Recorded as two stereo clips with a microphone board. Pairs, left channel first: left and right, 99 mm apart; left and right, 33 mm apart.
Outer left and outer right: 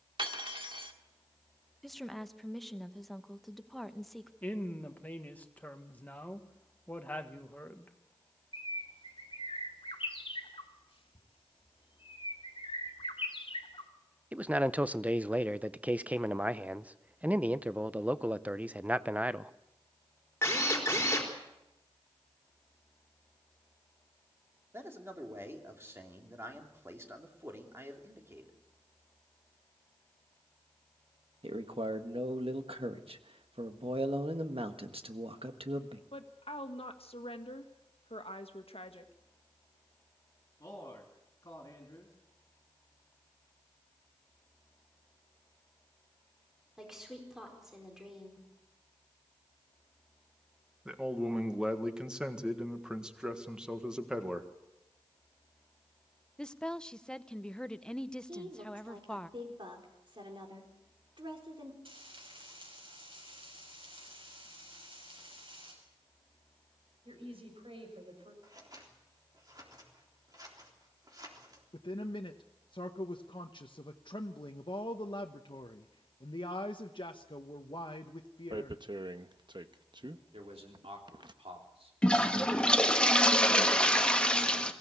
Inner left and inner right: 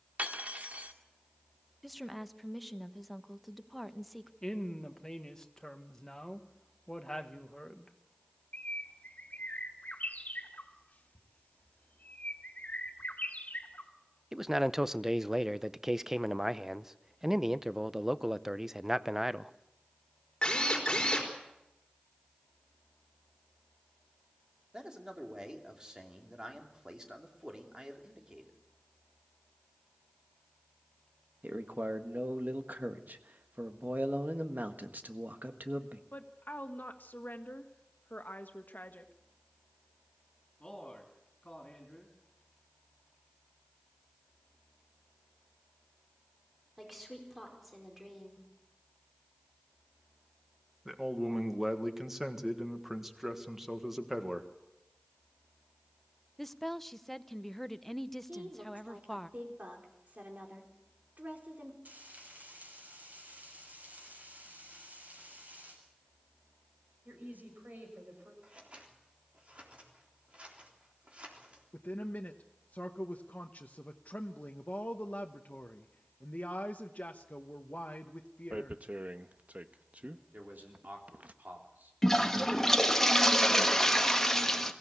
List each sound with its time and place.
0.2 s cutlery clinking: 55° right (ahead or behind), 1.7 m
1.8 s a woman speaking: centre (ahead or behind), 0.9 m
4.4 s a woman speaking: 15° left (ahead or behind), 1.5 m
8.5 s a bird: 65° left (ahead or behind), 1.7 m
14.3 s a man speaking: 15° right (ahead or behind), 0.6 m
20.4 s a drill: 25° left (ahead or behind), 4 m
24.7 s a man speaking: 25° right (ahead or behind), 2.5 m
31.4 s a man speaking: 75° right (ahead or behind), 1.4 m
36.1 s a woman speaking: 80° left, 1.5 m
40.6 s a man speaking: 40° left (ahead or behind), 3 m
46.8 s a woman speaking: 5° right (ahead or behind), 4.5 m
50.9 s a man speaking: 10° right (ahead or behind), 1.6 m
56.4 s a woman speaking: 10° left (ahead or behind), 0.7 m
58.3 s a woman speaking: 55° right (ahead or behind), 4 m
61.9 s frying: 65° right (ahead or behind), 7.5 m
67.0 s a woman speaking: 75° right (ahead or behind), 6.5 m
68.4 s scissors: 40° right (ahead or behind), 3.5 m
71.7 s a man speaking: 55° left (ahead or behind), 0.9 m
78.5 s tearing paper: 50° right (ahead or behind), 0.7 m
80.3 s a man speaking: 80° right, 4 m
82.0 s a toilet flushing: 10° left (ahead or behind), 1.4 m